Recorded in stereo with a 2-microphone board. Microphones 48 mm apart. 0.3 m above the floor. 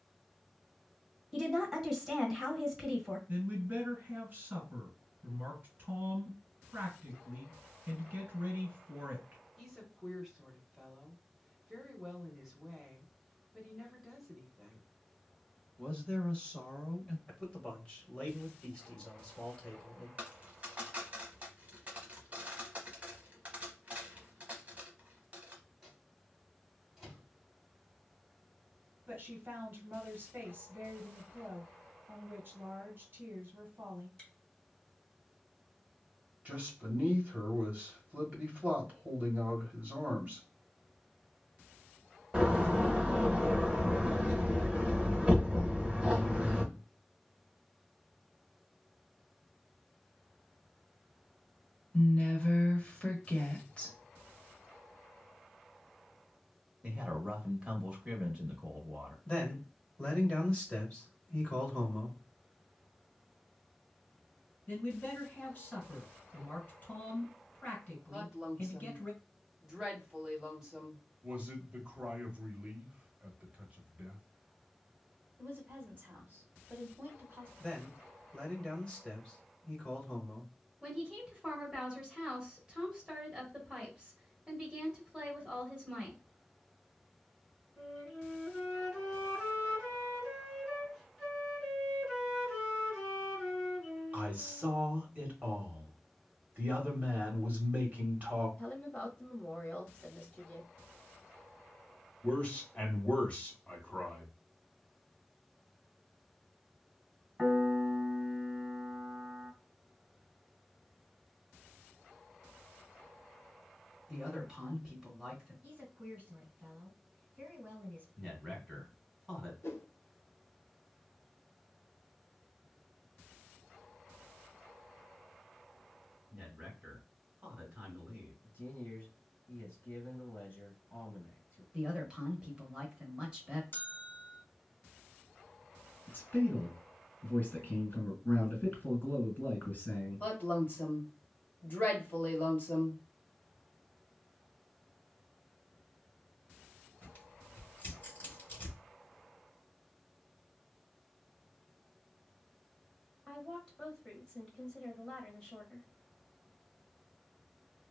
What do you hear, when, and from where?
1.3 s a woman speaking: 5° right (ahead or behind), 1.5 m
3.3 s a man speaking: 40° right (ahead or behind), 1.8 m
9.6 s a woman speaking: 5° right (ahead or behind), 1.0 m
15.8 s a woman speaking: 20° left (ahead or behind), 0.8 m
17.3 s a man speaking: 20° left (ahead or behind), 1.2 m
20.2 s a dropped coin: 35° right (ahead or behind), 0.8 m
25.8 s a microwave: 5° right (ahead or behind), 1.4 m
29.1 s a woman speaking: 45° right (ahead or behind), 1.4 m
34.2 s chewing: 15° left (ahead or behind), 1.4 m
36.5 s a man speaking: 35° right (ahead or behind), 1.5 m
42.3 s a door slam: 25° right (ahead or behind), 0.9 m
51.9 s a woman speaking: 25° left (ahead or behind), 0.9 m
56.8 s a man speaking: 20° right (ahead or behind), 0.9 m
59.2 s a man speaking: 20° left (ahead or behind), 1.4 m
64.7 s a man speaking: 35° left (ahead or behind), 1.8 m
68.1 s a woman speaking: 5° right (ahead or behind), 1.7 m
71.2 s a man speaking: 25° right (ahead or behind), 1.0 m
75.4 s a woman speaking: 35° right (ahead or behind), 1.2 m
77.6 s a man speaking: 20° left (ahead or behind), 1.2 m
80.8 s a woman speaking: 20° right (ahead or behind), 1.4 m
87.8 s a flute: centre (ahead or behind), 1.8 m
94.1 s a man speaking: 35° right (ahead or behind), 1.1 m
98.6 s a woman speaking: 30° left (ahead or behind), 1.2 m
102.2 s a man speaking: 25° left (ahead or behind), 1.3 m
107.4 s a piano: 10° right (ahead or behind), 1.3 m
114.1 s a woman speaking: 10° right (ahead or behind), 1.0 m
115.6 s a woman speaking: 40° right (ahead or behind), 1.7 m
118.2 s a man speaking: 5° right (ahead or behind), 1.5 m
119.6 s a whoosh: 65° left (ahead or behind), 0.7 m
126.3 s a man speaking: 30° right (ahead or behind), 1.7 m
128.4 s a man speaking: 40° left (ahead or behind), 1.8 m
131.7 s a woman speaking: 20° right (ahead or behind), 1.0 m
133.7 s a bell: 40° left (ahead or behind), 0.9 m
136.1 s a man speaking: 45° left (ahead or behind), 1.8 m
140.2 s a woman speaking: 40° left (ahead or behind), 1.3 m
147.0 s tearing paper: 35° left (ahead or behind), 1.4 m
153.3 s a woman speaking: 15° left (ahead or behind), 1.3 m